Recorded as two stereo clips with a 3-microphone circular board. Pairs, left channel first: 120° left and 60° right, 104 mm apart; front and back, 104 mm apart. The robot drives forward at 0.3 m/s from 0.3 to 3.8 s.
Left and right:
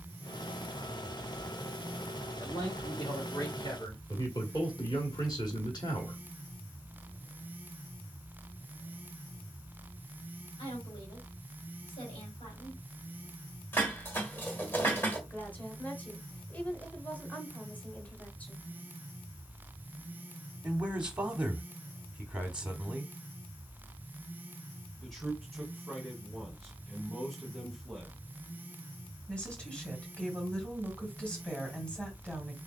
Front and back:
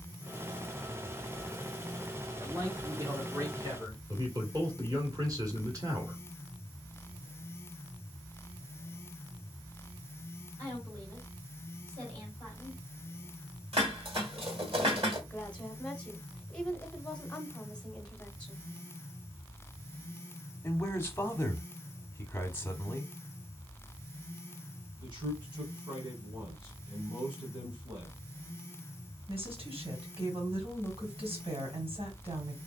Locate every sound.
2.4 s a man speaking: 135° left, 1.7 m; by 4.0 s 145° left, 1.9 m
4.1 s a man speaking: 145° left, 1.5 m
10.6 s a woman speaking: 135° left, 2.5 m
13.7 s dishes clattering: 175° right, 1.1 m
15.3 s a woman speaking: 65° left, 1.1 m
20.6 s a man speaking: 5° left, 0.8 m
25.0 s a man speaking: 155° right, 1.8 m
29.3 s a woman speaking: 165° right, 2.5 m